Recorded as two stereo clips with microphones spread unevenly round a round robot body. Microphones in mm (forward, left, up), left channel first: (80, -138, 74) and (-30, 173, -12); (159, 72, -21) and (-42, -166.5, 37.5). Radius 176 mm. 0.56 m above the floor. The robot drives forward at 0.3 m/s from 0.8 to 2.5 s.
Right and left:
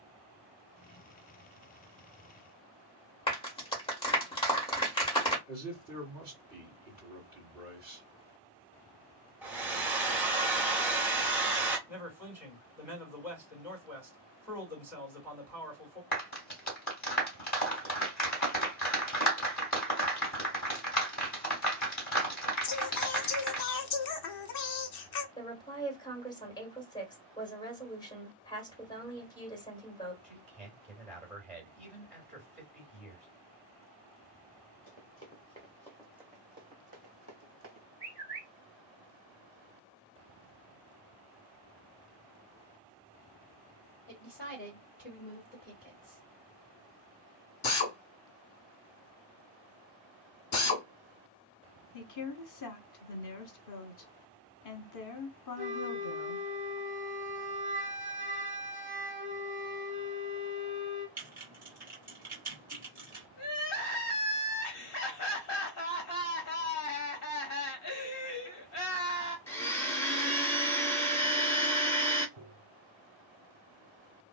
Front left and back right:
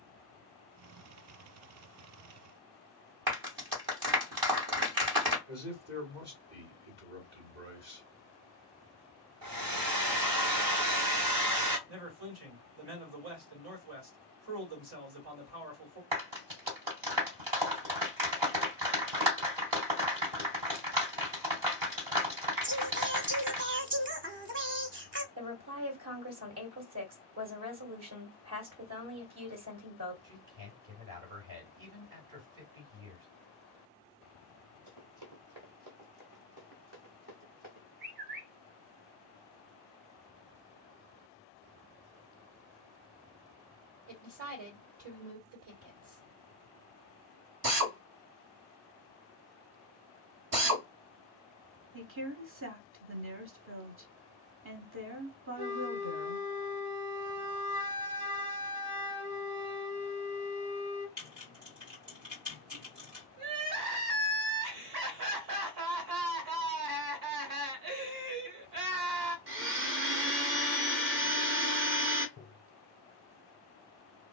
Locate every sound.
3.3 s a clap: 155° right, 1.1 m
5.5 s a man speaking: 170° left, 1.9 m
9.4 s a hair dryer: 175° right, 0.7 m
11.9 s a man speaking: 175° right, 2 m
16.1 s a clap: 140° right, 1.6 m
22.6 s singing: 75° right, 0.7 m
25.4 s a woman speaking: 155° right, 1.5 m
30.2 s a man speaking: 165° right, 2.0 m
34.9 s running footsteps: 120° right, 1.3 m; by 37.9 s 165° left, 1.5 m
38.0 s a bird: 160° right, 1.7 m
44.1 s a woman speaking: 170° right, 1.7 m
47.6 s a drill: 100° right, 1.0 m
51.9 s a woman speaking: 85° right, 0.8 m
55.6 s a flute: 165° right, 1.2 m
61.2 s typing on a keyboard: 160° left, 1.9 m
63.4 s crying: 120° right, 0.8 m
69.5 s a blender: 170° right, 0.5 m
72.4 s tapping: 150° left, 0.9 m